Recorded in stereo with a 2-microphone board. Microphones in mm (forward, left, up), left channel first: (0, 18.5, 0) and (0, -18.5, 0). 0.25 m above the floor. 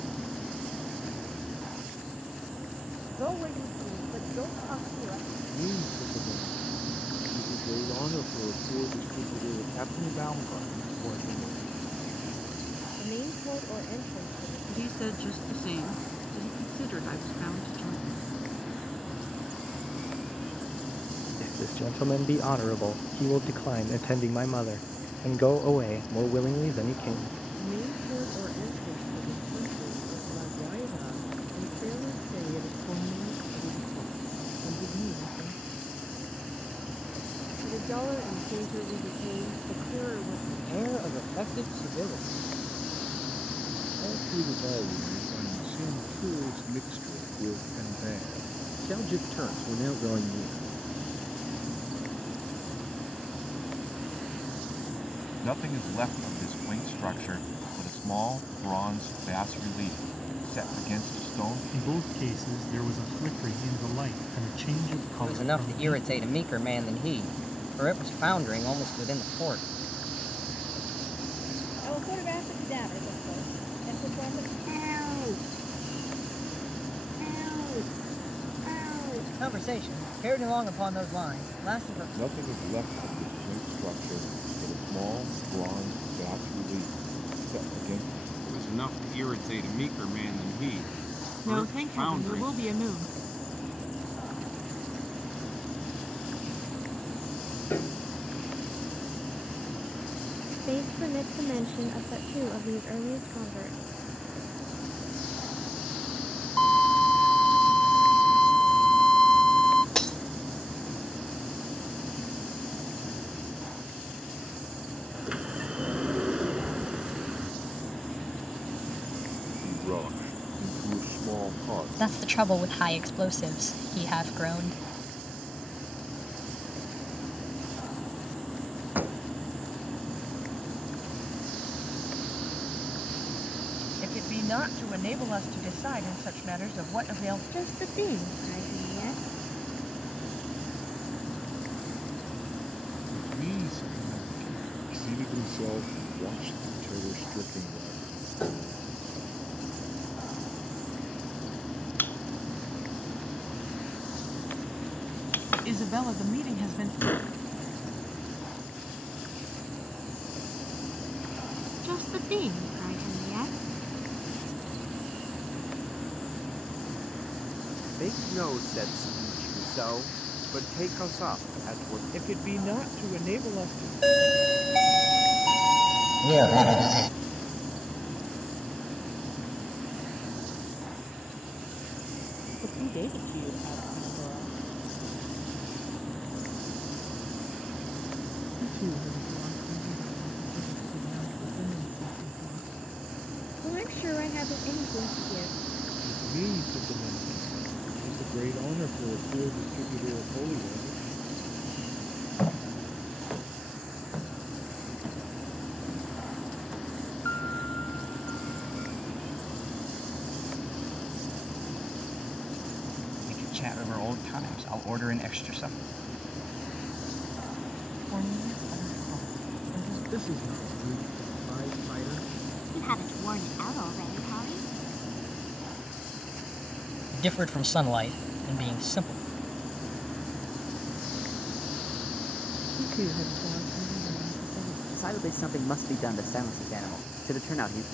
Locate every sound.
3.1 s a woman speaking: 30° right (ahead or behind); by 5.2 s 45° right (ahead or behind)
5.3 s a man speaking: 75° left (ahead or behind)
9.8 s a man speaking: 75° left (ahead or behind)
13.0 s a woman speaking: 75° left (ahead or behind)
14.7 s a woman speaking: 35° left (ahead or behind)
21.4 s a man speaking: 45° left (ahead or behind)
27.6 s a woman speaking: 35° right (ahead or behind)
32.8 s a woman speaking: 75° left (ahead or behind)
37.6 s a woman speaking: 20° right (ahead or behind)
40.5 s a man speaking: 30° left (ahead or behind)
44.0 s a man speaking: 35° right (ahead or behind)
48.7 s a man speaking: 10° left (ahead or behind)
55.4 s a man speaking: 40° left (ahead or behind)
61.7 s a man speaking: centre (ahead or behind)
65.2 s a man speaking: 20° left (ahead or behind)
71.8 s a woman speaking: 65° left (ahead or behind)
74.5 s a cat meowing: 80° right
79.4 s a man speaking: 20° right (ahead or behind)
82.2 s a man speaking: 80° right
88.5 s a man speaking: centre (ahead or behind)
91.5 s a woman speaking: 25° right (ahead or behind)
97.7 s a piano: 70° left (ahead or behind)
100.5 s a woman speaking: 30° right (ahead or behind)
106.6 s a violin: 20° left (ahead or behind)
110.0 s breaking glass: 15° left (ahead or behind)
115.1 s a sliding door: 25° right (ahead or behind)
119.6 s a man speaking: 85° right
122.0 s a woman speaking: 5° left (ahead or behind)
128.9 s a pop: 55° right (ahead or behind)
134.0 s a woman speaking: 30° right (ahead or behind)
137.5 s a woman speaking: 70° left (ahead or behind)
143.1 s a man speaking: 5° right (ahead or behind)
144.9 s a man speaking: 25° right (ahead or behind)
148.4 s a piano: 30° left (ahead or behind)
152.0 s a pop: 65° left (ahead or behind)
155.5 s a woman speaking: 20° right (ahead or behind)
157.0 s a gunshot: 70° left (ahead or behind)
161.8 s a woman speaking: 45° right (ahead or behind)
168.0 s a man speaking: 10° right (ahead or behind)
172.1 s a woman speaking: 30° right (ahead or behind)
174.0 s a doorbell: 5° right (ahead or behind)
182.6 s a woman speaking: 75° left (ahead or behind)
188.6 s a woman speaking: 45° right (ahead or behind)
193.6 s a woman speaking: 65° left (ahead or behind)
196.1 s a man speaking: 45° right (ahead or behind)
202.4 s footsteps: 45° left (ahead or behind); by 206.9 s 30° right (ahead or behind)
207.2 s a piano: 80° left
213.3 s a man speaking: 20° right (ahead or behind)
218.1 s a woman speaking: 40° right (ahead or behind)
220.1 s a man speaking: 25° right (ahead or behind)
222.7 s a woman speaking: 50° left (ahead or behind)
227.1 s a man speaking: 10° left (ahead or behind)
232.8 s a woman speaking: 40° right (ahead or behind)
234.9 s a man speaking: 70° left (ahead or behind)